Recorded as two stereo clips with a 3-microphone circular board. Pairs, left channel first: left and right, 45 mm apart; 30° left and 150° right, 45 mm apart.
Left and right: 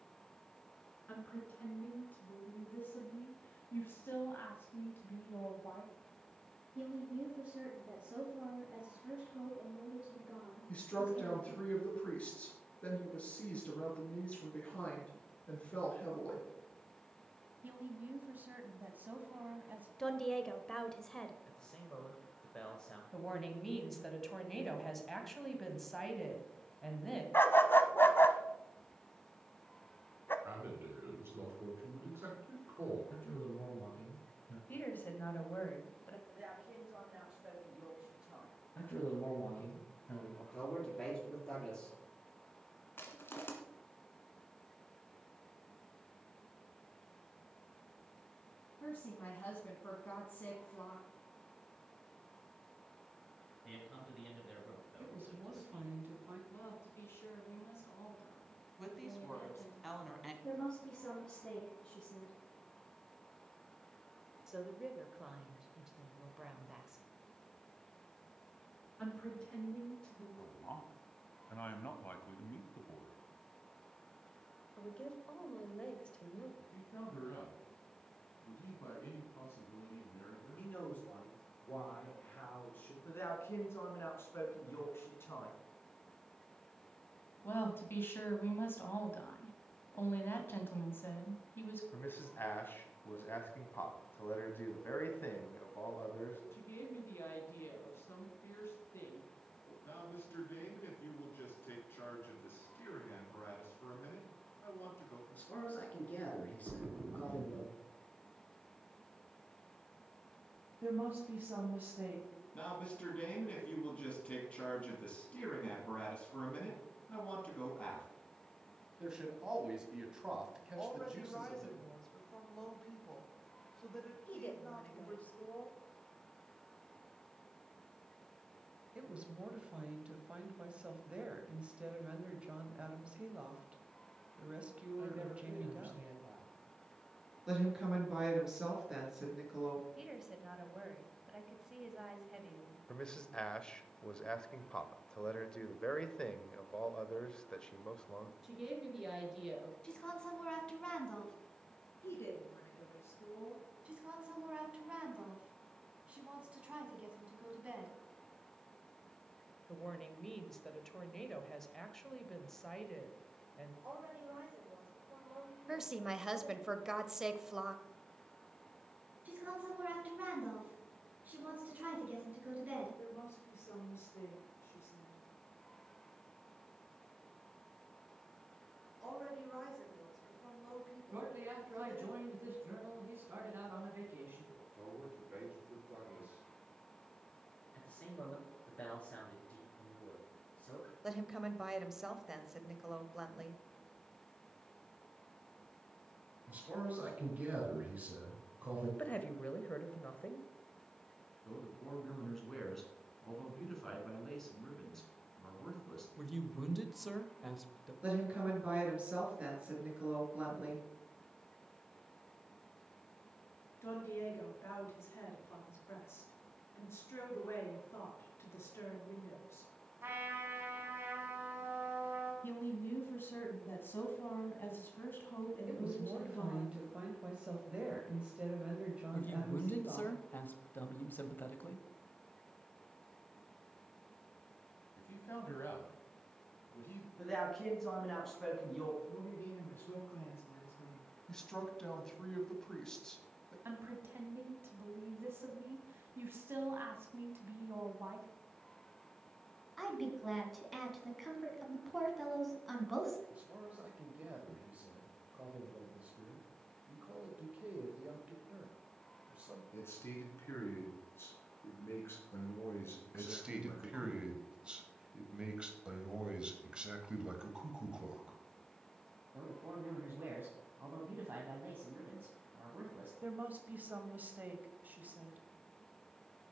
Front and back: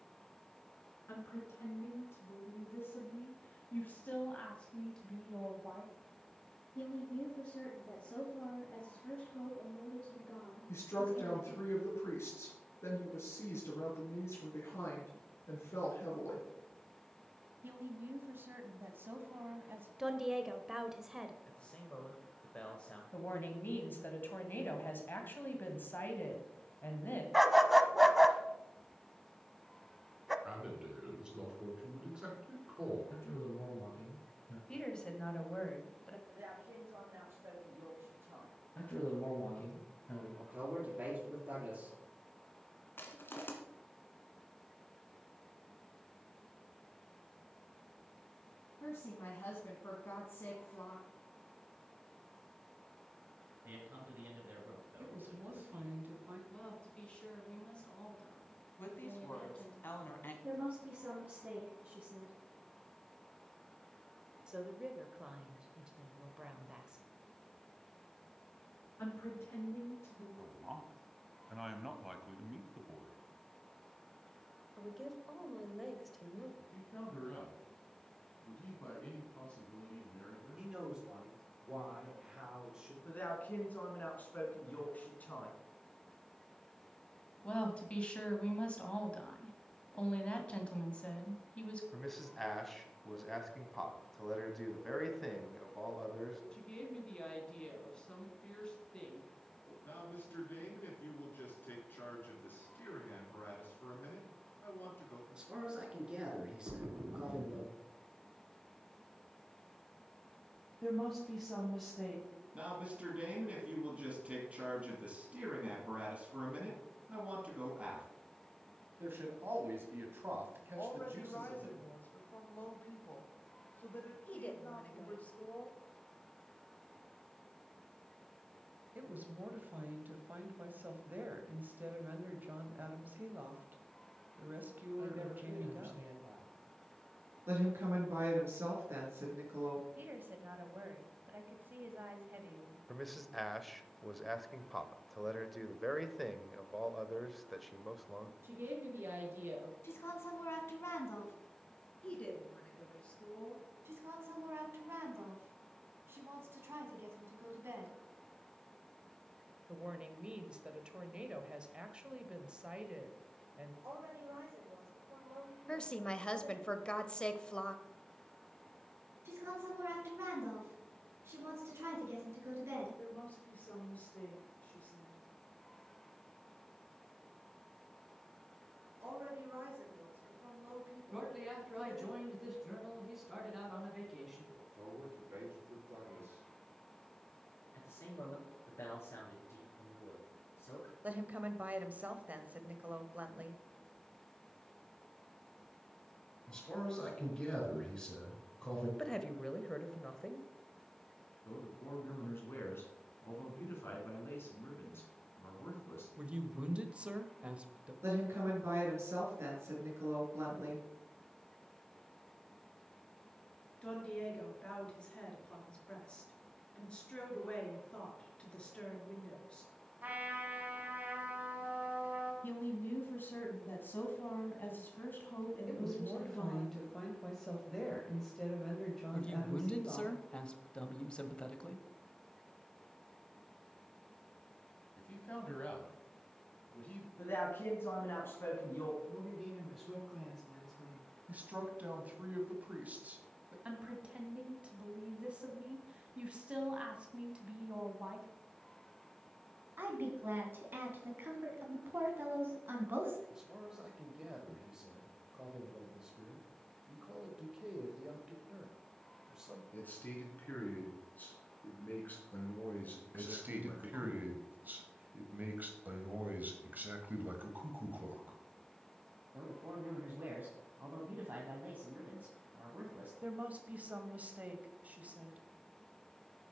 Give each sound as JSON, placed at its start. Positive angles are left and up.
{"t": 1.1, "sound": "a woman speaking", "azimuth_deg": 35, "distance_m": 3.5}
{"t": 6.8, "sound": "a woman speaking", "azimuth_deg": -30, "distance_m": 5.0}
{"t": 10.7, "sound": "a woman speaking", "azimuth_deg": 30, "distance_m": 4.5}
{"t": 17.6, "sound": "a woman speaking", "azimuth_deg": -130, "distance_m": 1.8}
{"t": 20.0, "sound": "a woman speaking", "azimuth_deg": 150, "distance_m": 0.9}
{"t": 21.5, "sound": "a man speaking", "azimuth_deg": 45, "distance_m": 1.5}
{"t": 23.1, "sound": "a woman speaking", "azimuth_deg": 5, "distance_m": 2.0}
{"t": 27.3, "sound": "a dog barking", "azimuth_deg": 120, "distance_m": 0.8}
{"t": 30.4, "sound": "a man speaking", "azimuth_deg": -80, "distance_m": 4.5}
{"t": 33.1, "sound": "a man speaking", "azimuth_deg": 50, "distance_m": 6.5}
{"t": 34.7, "sound": "a woman speaking", "azimuth_deg": 95, "distance_m": 2.0}
{"t": 36.3, "sound": "a man speaking", "azimuth_deg": -155, "distance_m": 6.0}
{"t": 38.8, "sound": "a man speaking", "azimuth_deg": 65, "distance_m": 2.5}
{"t": 40.4, "sound": "a man speaking", "azimuth_deg": 160, "distance_m": 6.5}
{"t": 43.0, "sound": "crushing", "azimuth_deg": 65, "distance_m": 1.9}
{"t": 48.8, "sound": "a woman speaking", "azimuth_deg": 45, "distance_m": 2.5}
{"t": 53.6, "sound": "a man speaking", "azimuth_deg": 180, "distance_m": 6.0}
{"t": 55.0, "sound": "a woman speaking", "azimuth_deg": -115, "distance_m": 3.0}
{"t": 56.5, "sound": "a woman speaking", "azimuth_deg": 90, "distance_m": 3.5}
{"t": 58.8, "sound": "a woman speaking", "azimuth_deg": 0, "distance_m": 2.5}
{"t": 60.4, "sound": "a woman speaking", "azimuth_deg": 160, "distance_m": 4.5}
{"t": 64.5, "sound": "a woman speaking", "azimuth_deg": -140, "distance_m": 1.2}
{"t": 69.0, "sound": "a woman speaking", "azimuth_deg": 25, "distance_m": 4.5}
{"t": 70.4, "sound": "a man speaking", "azimuth_deg": 125, "distance_m": 1.4}
{"t": 74.8, "sound": "a woman speaking", "azimuth_deg": 120, "distance_m": 1.6}
{"t": 76.6, "sound": "a man speaking", "azimuth_deg": 80, "distance_m": 2.5}
{"t": 80.5, "sound": "a man speaking", "azimuth_deg": 135, "distance_m": 5.0}
{"t": 83.0, "sound": "a man speaking", "azimuth_deg": 80, "distance_m": 3.0}
{"t": 87.4, "sound": "a woman speaking", "azimuth_deg": 85, "distance_m": 2.5}
{"t": 91.9, "sound": "a man speaking", "azimuth_deg": 115, "distance_m": 2.0}
{"t": 96.5, "sound": "a woman speaking", "azimuth_deg": 100, "distance_m": 3.0}
{"t": 99.8, "sound": "a man speaking", "azimuth_deg": 65, "distance_m": 5.0}
{"t": 105.3, "sound": "a man speaking", "azimuth_deg": 140, "distance_m": 4.0}
{"t": 106.7, "sound": "a splash", "azimuth_deg": -130, "distance_m": 1.1}
{"t": 110.8, "sound": "a woman speaking", "azimuth_deg": -55, "distance_m": 2.0}
{"t": 112.5, "sound": "a man speaking", "azimuth_deg": 150, "distance_m": 7.0}
{"t": 119.0, "sound": "a man speaking", "azimuth_deg": -160, "distance_m": 2.5}
{"t": 120.8, "sound": "a woman speaking", "azimuth_deg": 15, "distance_m": 2.0}
{"t": 124.3, "sound": "a woman speaking", "azimuth_deg": 65, "distance_m": 1.5}
{"t": 128.9, "sound": "a woman speaking", "azimuth_deg": -140, "distance_m": 1.8}
{"t": 135.0, "sound": "a woman speaking", "azimuth_deg": -135, "distance_m": 7.0}
{"t": 137.5, "sound": "a woman speaking", "azimuth_deg": -170, "distance_m": 4.5}
{"t": 140.0, "sound": "a woman speaking", "azimuth_deg": -165, "distance_m": 1.8}
{"t": 142.9, "sound": "a man speaking", "azimuth_deg": 120, "distance_m": 0.9}
{"t": 148.4, "sound": "a woman speaking", "azimuth_deg": -170, "distance_m": 4.0}
{"t": 149.8, "sound": "a woman speaking", "azimuth_deg": 20, "distance_m": 2.5}
{"t": 152.0, "sound": "a woman speaking", "azimuth_deg": 90, "distance_m": 3.5}
{"t": 153.8, "sound": "a woman speaking", "azimuth_deg": -150, "distance_m": 3.0}
{"t": 159.7, "sound": "a woman speaking", "azimuth_deg": 165, "distance_m": 1.3}
{"t": 163.8, "sound": "a woman speaking", "azimuth_deg": -135, "distance_m": 7.0}
{"t": 165.7, "sound": "a woman speaking", "azimuth_deg": -20, "distance_m": 1.0}
{"t": 169.2, "sound": "a woman speaking", "azimuth_deg": -140, "distance_m": 5.0}
{"t": 173.0, "sound": "a woman speaking", "azimuth_deg": 85, "distance_m": 4.5}
{"t": 179.0, "sound": "a woman speaking", "azimuth_deg": 180, "distance_m": 5.0}
{"t": 181.1, "sound": "a man speaking", "azimuth_deg": -65, "distance_m": 3.0}
{"t": 184.5, "sound": "a man speaking", "azimuth_deg": -145, "distance_m": 6.5}
{"t": 187.7, "sound": "a man speaking", "azimuth_deg": 35, "distance_m": 5.5}
{"t": 191.0, "sound": "a woman speaking", "azimuth_deg": -165, "distance_m": 1.3}
{"t": 196.5, "sound": "a man speaking", "azimuth_deg": -40, "distance_m": 5.5}
{"t": 199.0, "sound": "a woman speaking", "azimuth_deg": 95, "distance_m": 1.1}
{"t": 201.4, "sound": "a man speaking", "azimuth_deg": 10, "distance_m": 4.0}
{"t": 206.2, "sound": "a man speaking", "azimuth_deg": 180, "distance_m": 1.1}
{"t": 208.0, "sound": "a woman speaking", "azimuth_deg": -145, "distance_m": 5.0}
{"t": 213.8, "sound": "a woman speaking", "azimuth_deg": 95, "distance_m": 4.0}
{"t": 220.0, "sound": "a trumpet", "azimuth_deg": -105, "distance_m": 2.5}
{"t": 222.4, "sound": "a woman speaking", "azimuth_deg": 65, "distance_m": 2.5}
{"t": 225.7, "sound": "a woman speaking", "azimuth_deg": -50, "distance_m": 1.8}
{"t": 229.1, "sound": "a man speaking", "azimuth_deg": 90, "distance_m": 1.2}
{"t": 235.0, "sound": "a man speaking", "azimuth_deg": 80, "distance_m": 2.5}
{"t": 237.2, "sound": "a man speaking", "azimuth_deg": 10, "distance_m": 2.5}
{"t": 239.1, "sound": "a man speaking", "azimuth_deg": 125, "distance_m": 3.0}
{"t": 241.3, "sound": "a woman speaking", "azimuth_deg": 165, "distance_m": 2.5}
{"t": 243.7, "sound": "a woman speaking", "azimuth_deg": -90, "distance_m": 2.0}
{"t": 249.8, "sound": "a woman speaking", "azimuth_deg": 180, "distance_m": 3.0}
{"t": 253.3, "sound": "a man speaking", "azimuth_deg": -90, "distance_m": 1.5}
{"t": 259.7, "sound": "a man speaking", "azimuth_deg": 75, "distance_m": 4.0}
{"t": 263.1, "sound": "a man speaking", "azimuth_deg": -145, "distance_m": 2.0}
{"t": 269.3, "sound": "a man speaking", "azimuth_deg": -115, "distance_m": 2.0}
{"t": 273.2, "sound": "a woman speaking", "azimuth_deg": -115, "distance_m": 1.7}